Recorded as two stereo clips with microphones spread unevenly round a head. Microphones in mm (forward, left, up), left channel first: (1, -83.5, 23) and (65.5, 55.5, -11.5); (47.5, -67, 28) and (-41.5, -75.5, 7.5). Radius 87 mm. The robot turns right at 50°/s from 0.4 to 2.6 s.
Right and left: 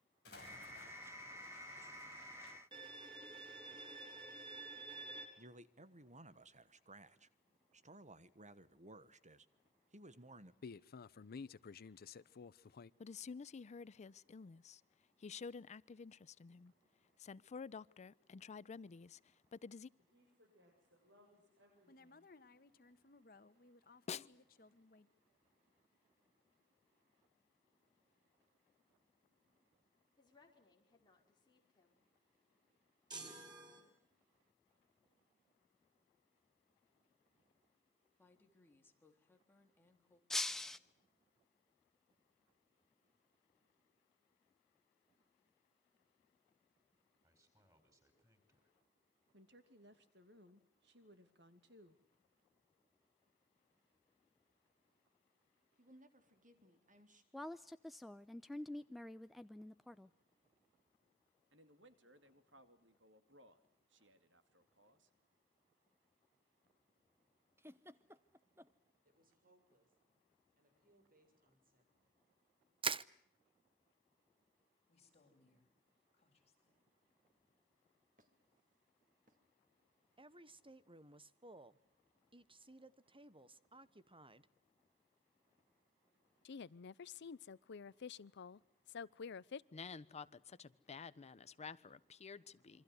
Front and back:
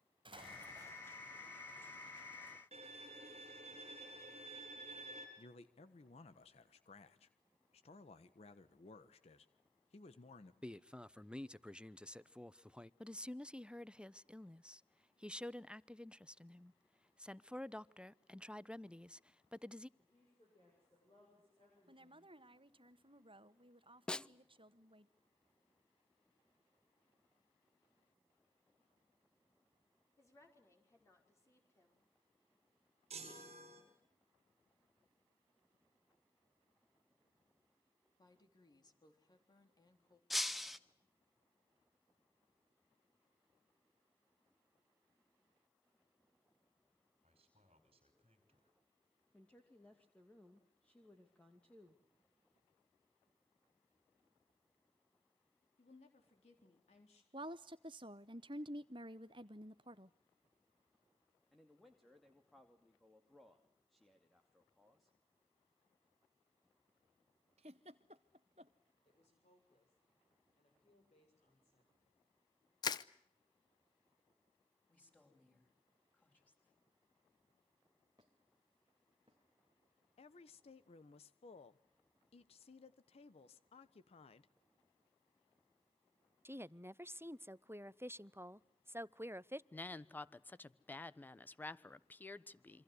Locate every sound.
0.2 s an explosion: 145° right, 7 m; by 1.2 s 110° right, 7 m
2.7 s a violin: 135° left, 3.5 m
5.4 s a man speaking: 20° left, 1.3 m
10.6 s a man speaking: 95° right, 0.8 m
13.0 s a woman speaking: 90° right, 0.7 m
20.0 s a woman speaking: 70° left, 8.5 m
21.9 s a woman speaking: 150° right, 1.5 m
24.1 s a snare drum: 70° right, 0.6 m
30.2 s a woman speaking: 50° right, 5 m
33.1 s a chime: 135° left, 4.5 m
38.2 s a woman speaking: 40° right, 4 m
40.3 s breaking glass: 60° right, 0.9 m
47.2 s a man speaking: 140° left, 5 m
49.3 s a woman speaking: 90° left, 2.5 m
55.8 s a woman speaking: 30° left, 4 m
57.3 s a woman speaking: 170° left, 0.5 m
61.5 s a man speaking: 95° left, 2.5 m
67.6 s a giggle: 150° left, 0.7 m
69.0 s a woman speaking: 35° left, 7 m
72.8 s crushing: 5° left, 0.7 m
74.9 s a woman speaking: 65° right, 9.5 m
78.2 s a squeak: 115° left, 2.5 m
80.2 s a woman speaking: 10° left, 1.2 m
86.5 s a woman speaking: 110° right, 0.8 m
89.7 s a woman speaking: 65° right, 1.2 m